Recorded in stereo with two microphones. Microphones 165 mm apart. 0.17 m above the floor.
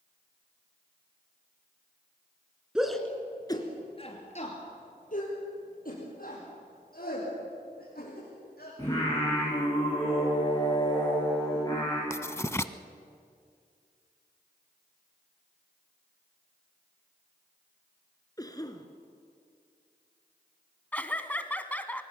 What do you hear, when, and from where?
2.8 s a shout: 5° right (ahead or behind), 2.0 m; by 8.7 s 70° left (ahead or behind), 8.5 m
8.8 s singing: 20° left (ahead or behind), 9 m
12.1 s writing: 15° left (ahead or behind), 0.6 m
18.4 s a cough: 25° left (ahead or behind), 1.9 m
20.9 s laughter: 10° left (ahead or behind), 1.0 m